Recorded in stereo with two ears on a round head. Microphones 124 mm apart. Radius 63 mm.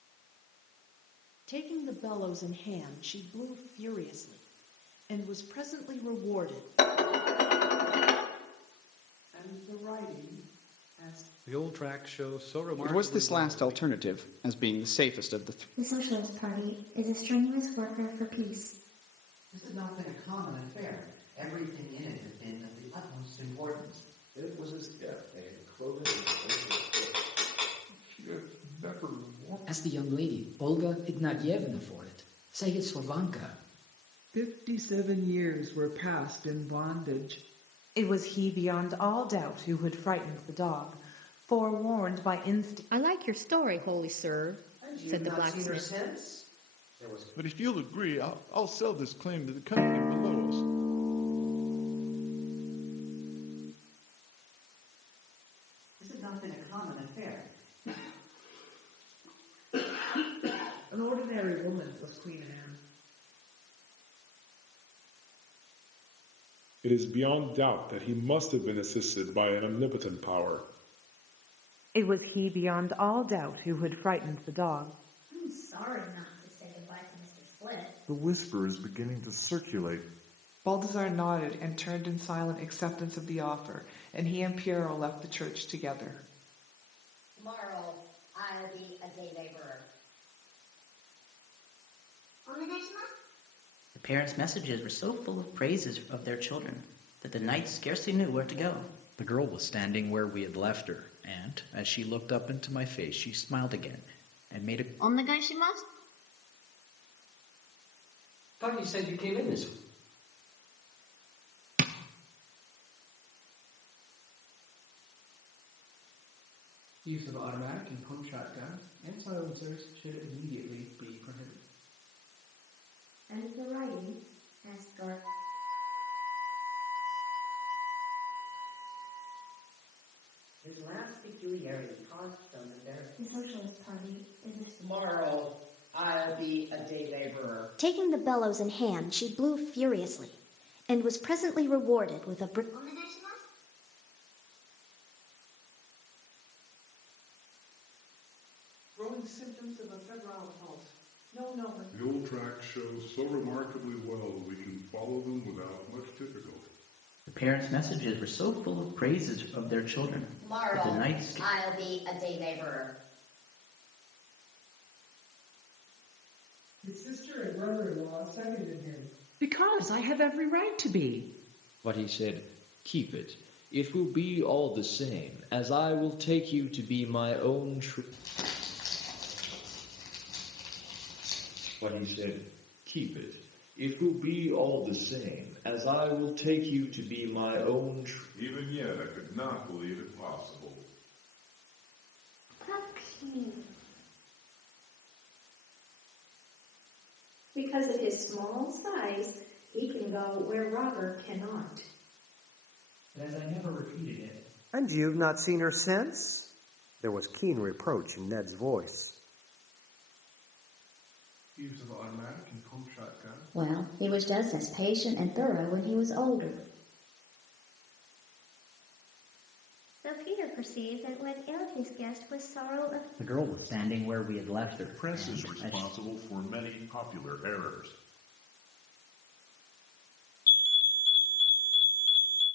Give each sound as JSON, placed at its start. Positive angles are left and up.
{"t": 1.5, "sound": "a woman speaking", "side_deg": 50, "distance_m": 1.4}
{"t": 6.8, "sound": "dishes clattering", "side_deg": 55, "distance_m": 1.5}
{"t": 9.3, "sound": "a woman speaking", "side_deg": 70, "distance_m": 3.5}
{"t": 11.5, "sound": "a man speaking", "side_deg": -5, "distance_m": 1.0}
{"t": 12.8, "sound": "a man speaking", "side_deg": 30, "distance_m": 0.5}
{"t": 15.8, "sound": "a woman speaking", "side_deg": -65, "distance_m": 2.0}
{"t": 19.5, "sound": "a man speaking", "side_deg": -30, "distance_m": 9.5}
{"t": 24.4, "sound": "a man speaking", "side_deg": -70, "distance_m": 5.0}
{"t": 26.1, "sound": "ticking", "side_deg": -5, "distance_m": 8.0}
{"t": 27.9, "sound": "a man speaking", "side_deg": -40, "distance_m": 2.0}
{"t": 29.7, "sound": "a man speaking", "side_deg": 0, "distance_m": 1.8}
{"t": 34.3, "sound": "a woman speaking", "side_deg": -85, "distance_m": 0.6}
{"t": 38.0, "sound": "a woman speaking", "side_deg": 25, "distance_m": 1.2}
{"t": 42.9, "sound": "a woman speaking", "side_deg": -60, "distance_m": 0.5}
{"t": 44.8, "sound": "a man speaking", "side_deg": -30, "distance_m": 9.5}
{"t": 47.4, "sound": "a man speaking", "side_deg": 45, "distance_m": 0.6}
{"t": 49.8, "sound": "a guitar", "side_deg": -15, "distance_m": 0.7}
{"t": 56.0, "sound": "a man speaking", "side_deg": -20, "distance_m": 4.0}
{"t": 57.9, "sound": "a cough", "side_deg": 45, "distance_m": 2.0}
{"t": 60.9, "sound": "a woman speaking", "side_deg": -55, "distance_m": 1.6}
{"t": 66.8, "sound": "a man speaking", "side_deg": -45, "distance_m": 0.8}
{"t": 72.0, "sound": "a woman speaking", "side_deg": -15, "distance_m": 0.6}
{"t": 75.3, "sound": "a woman speaking", "side_deg": -20, "distance_m": 8.5}
{"t": 78.1, "sound": "a man speaking", "side_deg": -15, "distance_m": 0.8}
{"t": 80.7, "sound": "a woman speaking", "side_deg": 5, "distance_m": 1.4}
{"t": 87.4, "sound": "a woman speaking", "side_deg": 20, "distance_m": 9.5}
{"t": 92.5, "sound": "a woman speaking", "side_deg": 5, "distance_m": 8.5}
{"t": 94.0, "sound": "a man speaking", "side_deg": 60, "distance_m": 1.2}
{"t": 99.2, "sound": "a man speaking", "side_deg": 65, "distance_m": 0.9}
{"t": 105.0, "sound": "a woman speaking", "side_deg": 55, "distance_m": 0.7}
{"t": 108.6, "sound": "a man speaking", "side_deg": 5, "distance_m": 6.5}
{"t": 111.8, "sound": "tapping", "side_deg": -50, "distance_m": 0.6}
{"t": 117.0, "sound": "a man speaking", "side_deg": -40, "distance_m": 1.8}
{"t": 123.3, "sound": "a woman speaking", "side_deg": -65, "distance_m": 2.5}
{"t": 125.2, "sound": "a flute", "side_deg": -15, "distance_m": 0.9}
{"t": 130.6, "sound": "a man speaking", "side_deg": -15, "distance_m": 9.0}
{"t": 133.2, "sound": "a woman speaking", "side_deg": -15, "distance_m": 4.5}
{"t": 134.8, "sound": "a woman speaking", "side_deg": -55, "distance_m": 4.0}
{"t": 137.8, "sound": "a woman speaking", "side_deg": -5, "distance_m": 0.9}
{"t": 142.7, "sound": "a woman speaking", "side_deg": 5, "distance_m": 8.5}
{"t": 149.0, "sound": "a woman speaking", "side_deg": 0, "distance_m": 6.0}
{"t": 151.9, "sound": "a man speaking", "side_deg": 80, "distance_m": 2.5}
{"t": 157.3, "sound": "a man speaking", "side_deg": 70, "distance_m": 1.6}
{"t": 160.4, "sound": "a woman speaking", "side_deg": 5, "distance_m": 7.5}
{"t": 166.8, "sound": "a woman speaking", "side_deg": -45, "distance_m": 8.0}
{"t": 169.4, "sound": "a woman speaking", "side_deg": -70, "distance_m": 0.8}
{"t": 171.8, "sound": "a man speaking", "side_deg": 40, "distance_m": 0.8}
{"t": 178.1, "sound": "crumpling", "side_deg": 25, "distance_m": 3.5}
{"t": 181.8, "sound": "a man speaking", "side_deg": -50, "distance_m": 1.8}
{"t": 188.3, "sound": "a man speaking", "side_deg": 20, "distance_m": 4.5}
{"t": 192.5, "sound": "a child speaking", "side_deg": 55, "distance_m": 3.0}
{"t": 197.6, "sound": "a woman speaking", "side_deg": -25, "distance_m": 6.5}
{"t": 203.1, "sound": "a man speaking", "side_deg": -5, "distance_m": 9.5}
{"t": 204.7, "sound": "a man speaking", "side_deg": -20, "distance_m": 0.5}
{"t": 211.6, "sound": "a man speaking", "side_deg": -15, "distance_m": 3.5}
{"t": 213.5, "sound": "a woman speaking", "side_deg": -25, "distance_m": 1.5}
{"t": 220.0, "sound": "a woman speaking", "side_deg": 65, "distance_m": 2.0}
{"t": 223.2, "sound": "a man speaking", "side_deg": -15, "distance_m": 1.2}
{"t": 224.8, "sound": "a man speaking", "side_deg": 30, "distance_m": 2.0}
{"t": 230.5, "sound": "a fire alarm", "side_deg": 25, "distance_m": 1.0}